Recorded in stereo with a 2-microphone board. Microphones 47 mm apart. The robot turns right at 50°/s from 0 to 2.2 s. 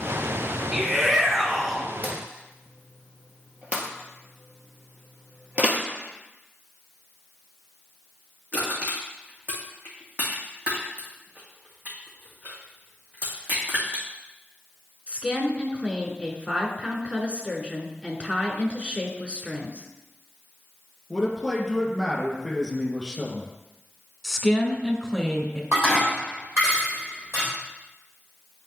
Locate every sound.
0.7 s a shout: 15° right (ahead or behind), 1.1 m; by 1.9 s 5° left (ahead or behind), 1.1 m
2.0 s a drawer: 40° right (ahead or behind), 1.5 m; by 5.8 s 30° right (ahead or behind), 1.5 m
8.5 s crushing: 35° right (ahead or behind), 2.5 m
15.1 s a woman speaking: 25° right (ahead or behind), 1.3 m
21.1 s a man speaking: 10° right (ahead or behind), 2.5 m
24.2 s a woman speaking: centre (ahead or behind), 1.0 m
25.7 s dishes clattering: 45° right (ahead or behind), 3.5 m